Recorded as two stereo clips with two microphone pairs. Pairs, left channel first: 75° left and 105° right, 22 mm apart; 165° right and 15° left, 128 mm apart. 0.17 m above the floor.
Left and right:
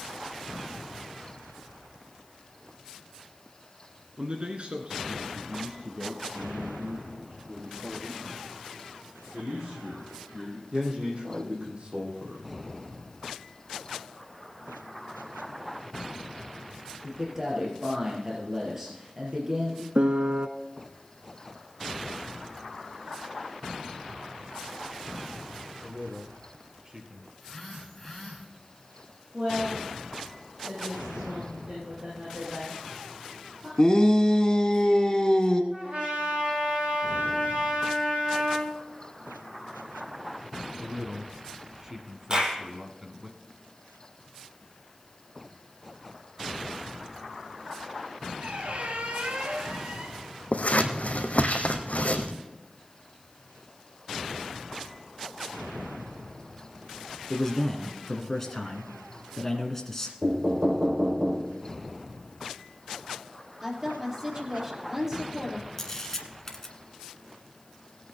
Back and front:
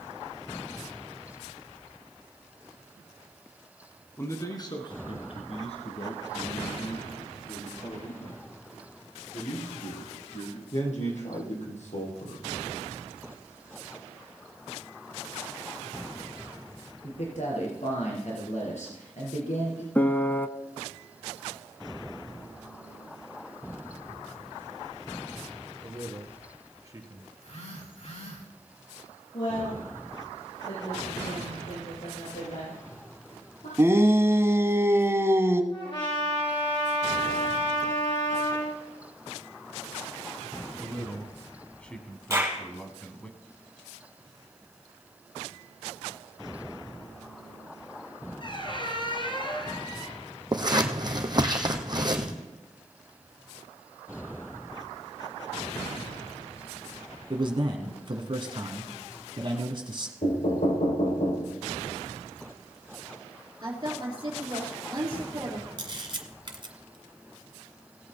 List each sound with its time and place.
4.2 s a man speaking: 100° right, 1.5 m; by 10.6 s 150° right, 7.5 m
10.7 s a man speaking: 140° right, 5 m
17.0 s a man speaking: 170° right, 4 m
19.9 s a piano: 90° right, 0.6 m
25.8 s a man speaking: 45° right, 2.5 m
27.3 s a phone buzzing: 165° left, 5 m
29.3 s a woman speaking: 155° right, 7.5 m
33.8 s a shout: 65° left, 1.2 m
35.7 s a trumpet: 120° right, 7 m
40.8 s a man speaking: 100° right, 1.6 m
42.3 s a clap: 50° right, 4.5 m
48.4 s a squeak: 115° right, 1.8 m
50.5 s scissors: 70° left, 1.7 m
57.3 s a man speaking: 10° left, 1.6 m
60.2 s knocking: 155° right, 5 m
63.6 s a woman speaking: 40° right, 3.5 m
65.8 s a camera shutter: 10° left, 1.7 m